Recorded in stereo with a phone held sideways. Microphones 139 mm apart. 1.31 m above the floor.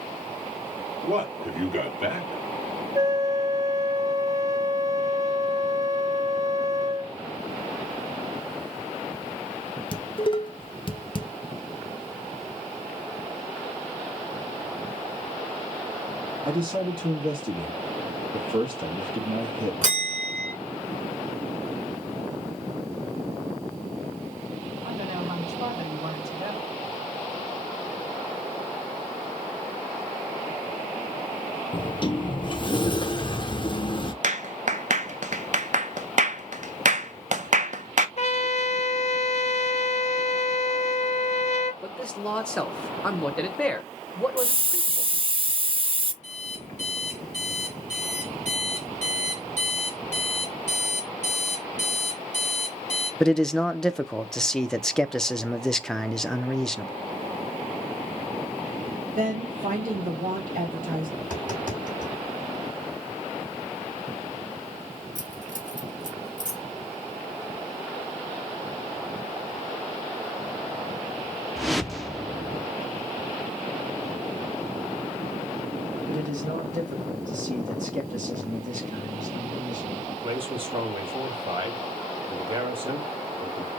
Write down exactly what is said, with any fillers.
What have you got back? I decided to investigate, but first I lifted my head. I don't know how much farther you wanted to go. But this law itself, on what did it bear? What was its principle? But it is not difficult to see that skepticism of this kind is unreasonable. Then, finding the want advertisement. But it is not difficult to see that skepticism of this kind is unreasonable. The place was strongly fortified. The garrison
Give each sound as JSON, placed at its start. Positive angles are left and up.
{"t": 1.0, "sound": "a man speaking", "side_deg": -60, "distance_m": 1.9}
{"t": 3.0, "sound": "a flute", "side_deg": -25, "distance_m": 0.5}
{"t": 9.9, "sound": "dishes clattering", "side_deg": 35, "distance_m": 0.6}
{"t": 16.4, "sound": "a man speaking", "side_deg": -40, "distance_m": 2.5}
{"t": 19.8, "sound": "a bell", "side_deg": -60, "distance_m": 2.5}
{"t": 24.8, "sound": "a woman speaking", "side_deg": -50, "distance_m": 3.0}
{"t": 31.7, "sound": "a sliding door", "side_deg": 35, "distance_m": 0.7}
{"t": 34.2, "sound": "a clap", "side_deg": -60, "distance_m": 0.6}
{"t": 38.2, "sound": "a trumpet", "side_deg": 55, "distance_m": 0.8}
{"t": 41.8, "sound": "a man speaking", "side_deg": 5, "distance_m": 1.0}
{"t": 44.4, "sound": "a hiss", "side_deg": -40, "distance_m": 0.6}
{"t": 46.2, "sound": "an alarm clock", "side_deg": -55, "distance_m": 2.0}
{"t": 53.2, "sound": "a man speaking", "side_deg": 5, "distance_m": 0.5}
{"t": 59.2, "sound": "a woman speaking", "side_deg": -75, "distance_m": 1.8}
{"t": 61.2, "sound": "tapping", "side_deg": -65, "distance_m": 2.5}
{"t": 65.2, "sound": "keys jangling", "side_deg": -65, "distance_m": 2.5}
{"t": 71.6, "sound": "a whoosh", "side_deg": 0, "distance_m": 0.6}
{"t": 76.1, "sound": "a man speaking", "side_deg": -65, "distance_m": 1.2}
{"t": 80.1, "sound": "a man speaking", "side_deg": -40, "distance_m": 2.0}